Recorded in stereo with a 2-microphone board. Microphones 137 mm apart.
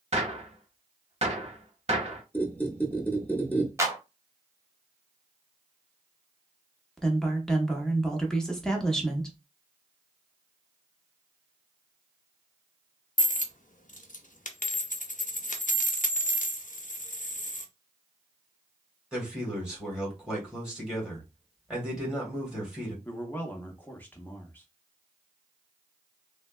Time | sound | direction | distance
0.1 | a gunshot | 50° right (ahead or behind) | 0.7 m
2.3 | a squeak | 10° left (ahead or behind) | 0.8 m
3.8 | a clap | 20° right (ahead or behind) | 0.7 m
7.0 | a woman speaking | 5° left (ahead or behind) | 0.8 m
13.2 | a dropped coin | 75° left (ahead or behind) | 0.5 m
19.1 | a man speaking | 5° right (ahead or behind) | 1.7 m
23.1 | a man speaking | 15° left (ahead or behind) | 0.7 m